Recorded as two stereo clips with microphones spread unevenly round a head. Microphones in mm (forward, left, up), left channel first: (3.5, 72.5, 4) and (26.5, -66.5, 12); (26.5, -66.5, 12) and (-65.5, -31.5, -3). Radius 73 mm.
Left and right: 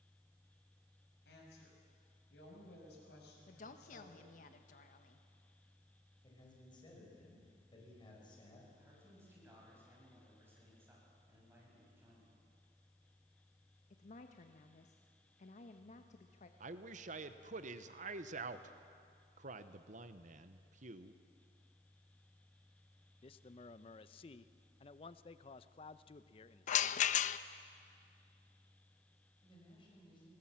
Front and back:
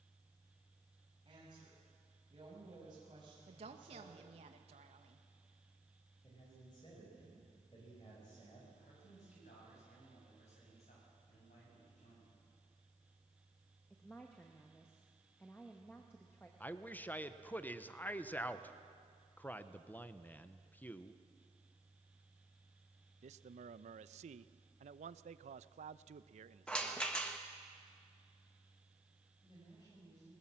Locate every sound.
1.2 s a woman speaking: 95° left, 6 m
3.5 s a woman speaking: 135° left, 1.3 m
6.2 s a man speaking: 40° left, 5 m
8.8 s a man speaking: 5° right, 7 m
13.9 s a woman speaking: 60° left, 1.0 m
16.6 s a man speaking: 95° right, 0.9 m
23.2 s a man speaking: 155° left, 0.5 m
26.7 s a rattle: 60° left, 0.6 m
29.4 s a woman speaking: 45° left, 6.5 m